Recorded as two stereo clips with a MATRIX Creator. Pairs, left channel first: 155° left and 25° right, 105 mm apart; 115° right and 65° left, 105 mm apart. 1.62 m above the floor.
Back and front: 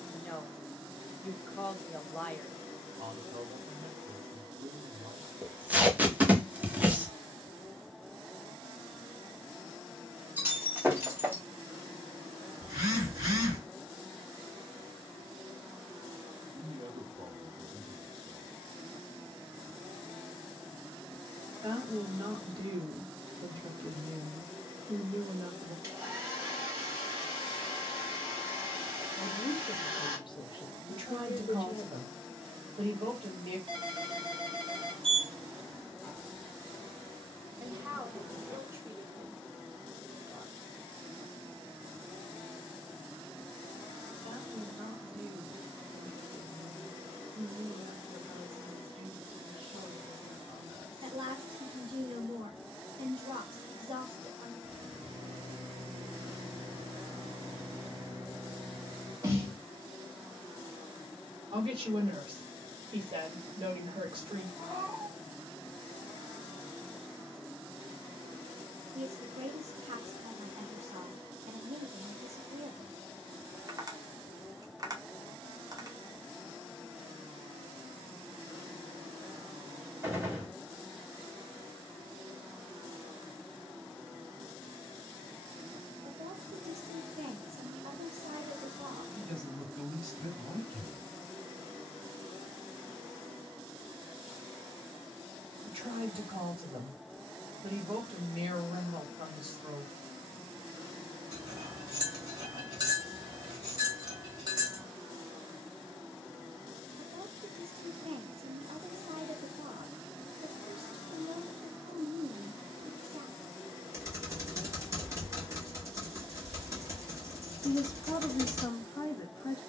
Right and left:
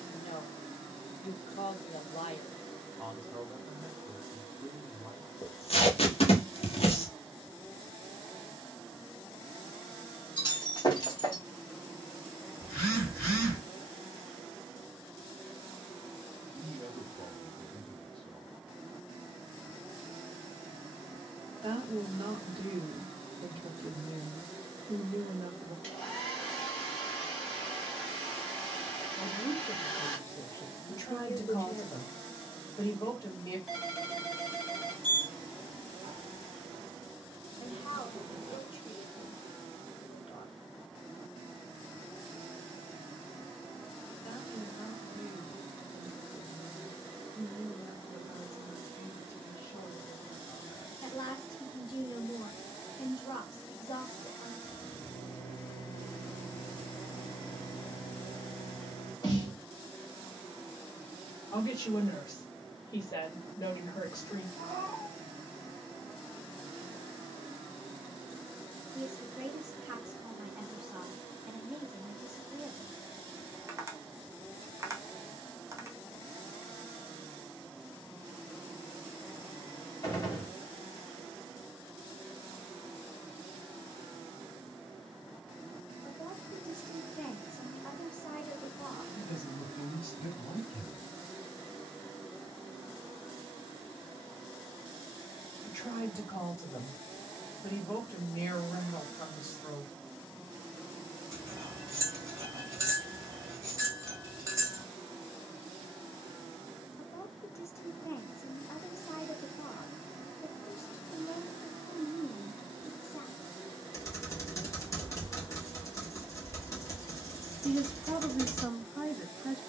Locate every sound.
0.1 s a woman speaking: 125° right, 0.5 m
3.0 s a man speaking: 15° right, 0.5 m
5.4 s tape being pulled: 95° right, 0.6 m
10.4 s breaking glass: 90° right, 1.1 m
12.6 s a phone buzzing: 50° right, 1.5 m
16.5 s a man speaking: 30° right, 0.6 m
21.6 s a woman speaking: 25° left, 0.9 m
25.8 s a hair dryer: 40° right, 1.4 m
29.2 s a woman speaking: 170° right, 0.6 m
30.9 s a woman speaking: 55° right, 1.4 m
33.7 s a ringtone: 20° right, 1.3 m
35.0 s a sliding door: 80° left, 0.7 m
37.6 s a woman speaking: 85° right, 1.1 m
44.2 s a woman speaking: 50° right, 1.4 m
51.0 s a woman speaking: 60° right, 1.2 m
54.6 s a microwave: 70° right, 1.1 m
59.2 s a snare drum: 75° right, 1.2 m
61.5 s a woman speaking: 60° right, 1.2 m
64.6 s a cat meowing: 65° right, 1.3 m
69.0 s a woman speaking: 20° right, 0.7 m
73.7 s tapping: 15° left, 0.6 m
80.0 s a gunshot: 80° right, 1.4 m
86.0 s a woman speaking: 30° right, 0.8 m
89.1 s a man speaking: 125° right, 1.0 m
95.6 s a woman speaking: 50° right, 1.4 m
101.3 s cutlery clinking: 20° left, 1.1 m
107.0 s a woman speaking: 50° right, 0.6 m
113.9 s typing on a keyboard: 65° right, 1.0 m
117.6 s a woman speaking: 140° left, 0.5 m